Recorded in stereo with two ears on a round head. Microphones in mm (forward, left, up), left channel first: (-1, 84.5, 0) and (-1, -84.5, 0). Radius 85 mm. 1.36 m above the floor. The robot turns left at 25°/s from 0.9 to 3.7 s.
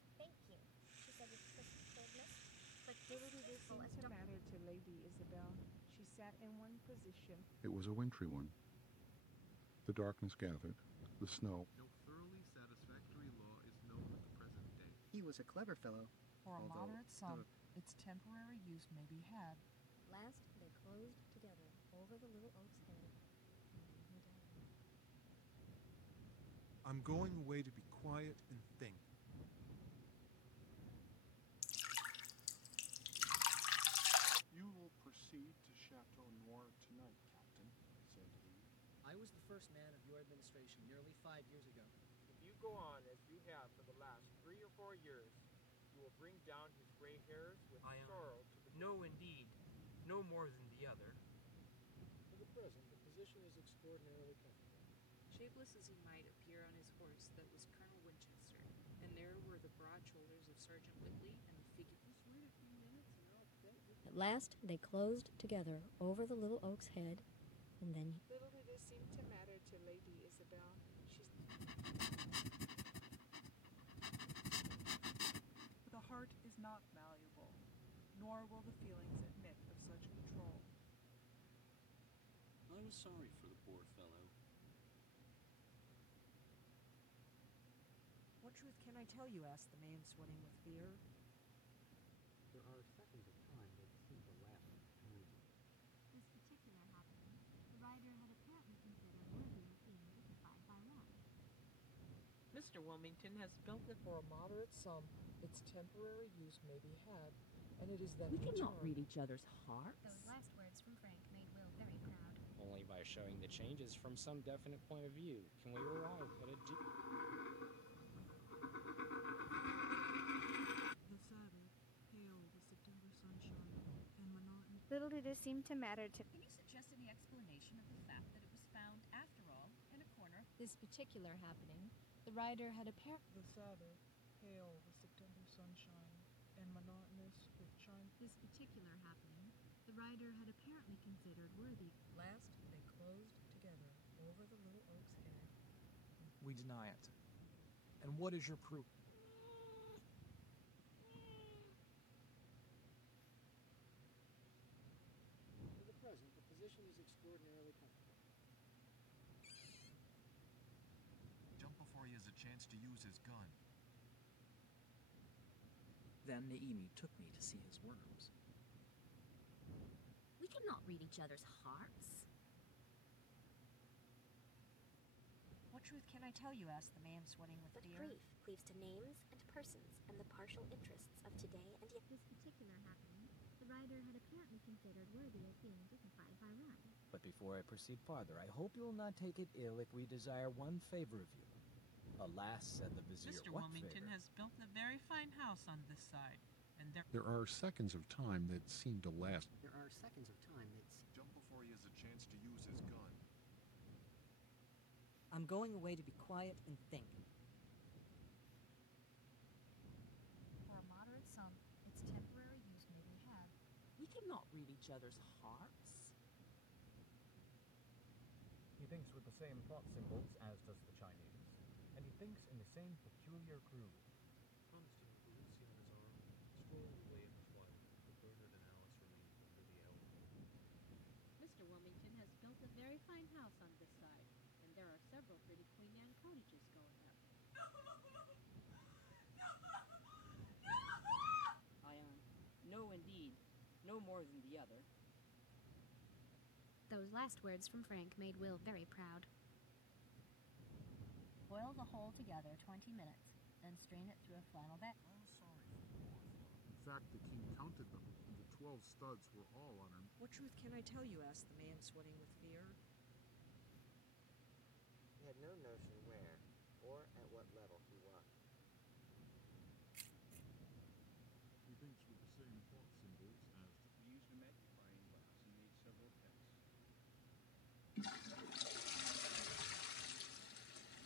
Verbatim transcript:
Thank you, she said with crisp coldness, but distasteful as What seemed to matter to Lady Isabel? She sat in one position. It was a wintry one. The darkness gathered, the snow. No thoroughly satisfactory law is known at the present day. He was a clever fellow. For a moderate sum, its temporary use may be had. At last they closed together over the little oak's head. I'm going away to be quiet and think. You will proceed to Chateau Noir tonight, Captain, said he. I was the first man of your administration nearly five years ago. If you go on as you have for the last three or four years, you will bring down his gray hairs with I sorrow to the... No, indeed. No more than the other. For the present, the position is extraordinarily comfortable. Shapeless as he might appear on his horse, that was Colonel Winchester, and there were the broad shoulders of Sergeant Whitley and the figure... Just wait a few minutes and I'll bet you... At last they closed together over the little oak's head, and then... Little did it seem to matter to Lady Isabel. She's... The heart is not malleable, nor will the feelings admit of such control. I was sorry for the poor fellow. What truth can I tell you? Asked the man, sweating with fear. There are seconds of time that seem to last eternity. This particular happening, the writer had apparently considered worthy of being typified by law. Mister Wilmington has built it for a moderate sum. Its temporary use may be had, and it is then We cannot read each other's hearts. Those last words from Frank made Will very proud. Only by showing the changes from some definite point of view can we arrive at a deep... The Sabbath, pale with September sunshine, and monotonous... Little did it seem to matter to... Can you suggest any explanation of the fact that it was found, after all, in a corner? This particular happening, the writer had apparently... The Sabbath, pale with September sunshine, and monotonous with chime... This particular happening, the writer had apparently considered worthy. Last, they closed together over the little oak's head. We deny it. And what is your proof? For the present, the position is extraordinarily comfortable. Jump before he has a chance to use his gun. Then Naimi took me to see his worms. We cannot read each other's hearts. What truth can I tell you? Asked the man, sweating with but fear. But grief cleaves to names and persons and the partial interests of today and yet. This particular happening, the writer had apparently considered worthy of being dignified by rhyme. But before I proceed farther, I hope you will not take it ill if we desire one favor of you. Alas, said the vizier, Mister what Wilmington favor? Has built a very fine house on this side, and there... There are seconds of time that seem to last. There are seconds of time that's... Jump before he has a chance to use his gun. I'm going away to be quiet and think. For a moderate sum, its temporary use may be had. We cannot read each other's hearts. He thinks with the same thought symbols as does the Chinese. And he thinks in the same peculiar groove. Constantine, with Lucy on his arm, strolled away in his wife, but Bernard and Alice remained under the elm. Mister Wilmington has built a very fine house on this side, and there are several pretty Queen Anne cottages going up. No! No! No! Ion, no indeed, no more than the other. Those last words from Frank made Will very proud. Boil the whole together twenty minutes, then strain it through a flannel bag. I'm sorry for the poor fellow. In fact, the king counted them, and the twelve studs were all on him. What truth can I tell you? Asked the man, sweating with fear. He had no notion where, or at what level he was. He thinks with the same thought symbols as... He used a magnifying glass and made several tests.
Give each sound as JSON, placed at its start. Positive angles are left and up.
{"t": 0.2, "sound": "a woman speaking", "side_deg": -25}
{"t": 3.1, "sound": "a woman speaking", "side_deg": 15}
{"t": 7.6, "sound": "a man speaking", "side_deg": -5}
{"t": 11.8, "sound": "a man speaking", "side_deg": 85}
{"t": 15.1, "sound": "a man speaking", "side_deg": -75}
{"t": 16.4, "sound": "a woman speaking", "side_deg": 0}
{"t": 20.0, "sound": "a woman speaking", "side_deg": 20}
{"t": 26.8, "sound": "a man speaking", "side_deg": -55}
{"t": 31.6, "sound": "dripping", "side_deg": 75}
{"t": 34.5, "sound": "a man speaking", "side_deg": -10}
{"t": 39.0, "sound": "a man speaking", "side_deg": -65}
{"t": 42.3, "sound": "a woman speaking", "side_deg": 10}
{"t": 47.8, "sound": "a man speaking", "side_deg": 85}
{"t": 52.3, "sound": "a man speaking", "side_deg": 35}
{"t": 55.3, "sound": "a woman speaking", "side_deg": 50}
{"t": 62.0, "sound": "a woman speaking", "side_deg": 55}
{"t": 64.0, "sound": "a woman speaking", "side_deg": 30}
{"t": 68.3, "sound": "a woman speaking", "side_deg": -30}
{"t": 71.4, "sound": "breathing", "side_deg": 70}
{"t": 75.9, "sound": "a woman speaking", "side_deg": 10}
{"t": 82.7, "sound": "a man speaking", "side_deg": -40}
{"t": 88.4, "sound": "a woman speaking", "side_deg": -10}
{"t": 92.5, "sound": "a man speaking", "side_deg": 10}
{"t": 96.1, "sound": "a woman speaking", "side_deg": -80}
{"t": 102.5, "sound": "a woman speaking", "side_deg": 10}
{"t": 104.0, "sound": "a woman speaking", "side_deg": 25}
{"t": 108.3, "sound": "a woman speaking", "side_deg": 40}
{"t": 110.0, "sound": "a woman speaking", "side_deg": -90}
{"t": 112.6, "sound": "a man speaking", "side_deg": -30}
{"t": 115.8, "sound": "a dropped coin", "side_deg": 65}
{"t": 121.0, "sound": "a woman speaking", "side_deg": 80}
{"t": 124.9, "sound": "a woman speaking", "side_deg": 5}
{"t": 126.3, "sound": "a woman speaking", "side_deg": 45}
{"t": 130.6, "sound": "a woman speaking", "side_deg": 25}
{"t": 133.3, "sound": "a woman speaking", "side_deg": 5}
{"t": 138.2, "sound": "a woman speaking", "side_deg": 70}
{"t": 142.0, "sound": "a woman speaking", "side_deg": -55}
{"t": 146.4, "sound": "a man speaking", "side_deg": 15}
{"t": 148.9, "sound": "a cat meowing", "side_deg": 70}
{"t": 155.8, "sound": "a man speaking", "side_deg": 35}
{"t": 159.4, "sound": "a cupboard door", "side_deg": 30}
{"t": 161.6, "sound": "a man speaking", "side_deg": -75}
{"t": 166.2, "sound": "a man speaking", "side_deg": 50}
{"t": 170.4, "sound": "a woman speaking", "side_deg": 65}
{"t": 175.7, "sound": "a woman speaking", "side_deg": -5}
{"t": 177.7, "sound": "a woman speaking", "side_deg": 0}
{"t": 182.1, "sound": "a woman speaking", "side_deg": -65}
{"t": 187.1, "sound": "a man speaking", "side_deg": 20}
{"t": 193.2, "sound": "a woman speaking", "side_deg": -70}
{"t": 197.1, "sound": "a man speaking", "side_deg": -55}
{"t": 199.6, "sound": "a man speaking", "side_deg": -70}
{"t": 201.1, "sound": "a man speaking", "side_deg": -85}
{"t": 205.3, "sound": "a man speaking", "side_deg": 30}
{"t": 210.7, "sound": "a woman speaking", "side_deg": 85}
{"t": 214.0, "sound": "a woman speaking", "side_deg": 20}
{"t": 218.8, "sound": "a man speaking", "side_deg": -10}
{"t": 224.7, "sound": "a man speaking", "side_deg": 60}
{"t": 231.4, "sound": "a woman speaking", "side_deg": 65}
{"t": 237.6, "sound": "a scream", "side_deg": 85}
{"t": 241.8, "sound": "a man speaking", "side_deg": 30}
{"t": 246.9, "sound": "a woman speaking", "side_deg": 75}
{"t": 251.5, "sound": "a woman speaking", "side_deg": 10}
{"t": 255.0, "sound": "a man speaking", "side_deg": -15}
{"t": 256.7, "sound": "a man speaking", "side_deg": 15}
{"t": 260.2, "sound": "a woman speaking", "side_deg": -60}
{"t": 265.2, "sound": "a man speaking", "side_deg": -20}
{"t": 269.9, "sound": "keys jangling", "side_deg": -40}
{"t": 271.7, "sound": "a man speaking", "side_deg": 5}
{"t": 274.0, "sound": "a man speaking", "side_deg": -55}
{"t": 278.0, "sound": "a toilet flushing", "side_deg": 55}